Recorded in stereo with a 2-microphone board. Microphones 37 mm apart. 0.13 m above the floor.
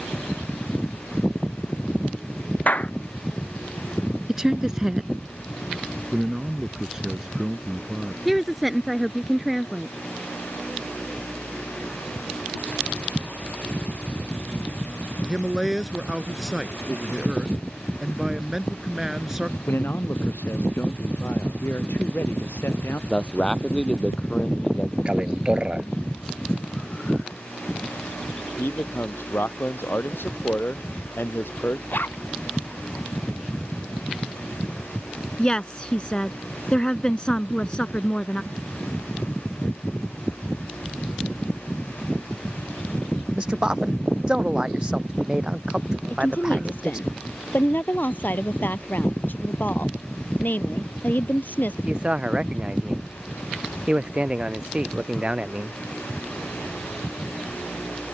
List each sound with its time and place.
2.7 s a clap: 45° left (ahead or behind)
4.3 s a woman speaking: 15° right (ahead or behind)
6.1 s a man speaking: 20° right (ahead or behind)
8.2 s a woman speaking: 5° right (ahead or behind)
15.2 s a man speaking: 10° right (ahead or behind)
19.7 s a man speaking: 85° left
23.1 s a man speaking: 25° left (ahead or behind)
25.1 s a man speaking: 30° right (ahead or behind)
28.6 s a man speaking: 75° left (ahead or behind)
31.9 s a zipper: 60° left (ahead or behind)
35.4 s a woman speaking: 25° left (ahead or behind)
43.4 s a man speaking: 25° right (ahead or behind)
46.1 s a woman speaking: 60° left (ahead or behind)
51.9 s a man speaking: 30° right (ahead or behind)